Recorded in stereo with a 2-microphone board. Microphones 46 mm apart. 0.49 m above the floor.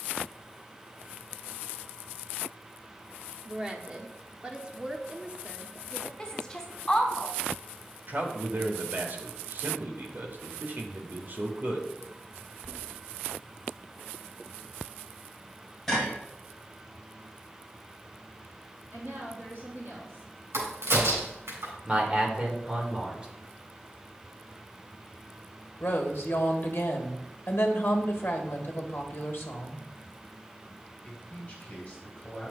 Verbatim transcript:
Granted, but it's worked in the sense that this is just awful. Trout were there in the basket simply because the fishing had been so good. And now there is something else. My advent on Mars. Rose yawned again, and then hummed a fragment of a popular song. In each case, the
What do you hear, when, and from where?
3.5 s a woman speaking: 20° right (ahead or behind), 1.1 m
6.2 s a woman speaking: 20° left (ahead or behind), 1.5 m
8.1 s a man speaking: 45° right (ahead or behind), 1.5 m
12.6 s knocking: 10° left (ahead or behind), 3 m
18.9 s a woman speaking: 45° right (ahead or behind), 4 m
20.5 s a crack: 70° right (ahead or behind), 3 m
21.9 s a man speaking: 20° right (ahead or behind), 1.8 m
25.8 s a woman speaking: 60° left (ahead or behind), 1.5 m
31.0 s a man speaking: 35° left (ahead or behind), 2.5 m